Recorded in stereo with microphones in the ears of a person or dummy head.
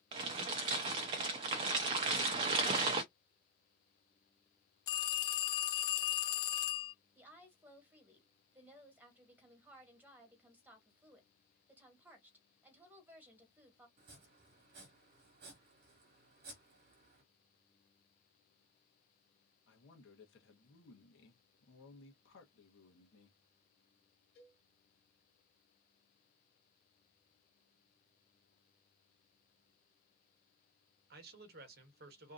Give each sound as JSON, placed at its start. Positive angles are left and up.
{"t": 0.1, "sound": "crumpling", "side_deg": -20, "distance_m": 0.5}
{"t": 4.9, "sound": "a phone ringing", "side_deg": 25, "distance_m": 0.5}
{"t": 7.2, "sound": "a woman speaking", "side_deg": -10, "distance_m": 1.4}
{"t": 14.0, "sound": "chopping", "side_deg": -55, "distance_m": 1.2}
{"t": 19.7, "sound": "a man speaking", "side_deg": 65, "distance_m": 1.0}
{"t": 24.4, "sound": "a cowbell", "side_deg": 60, "distance_m": 2.0}
{"t": 31.1, "sound": "a man speaking", "side_deg": -55, "distance_m": 0.9}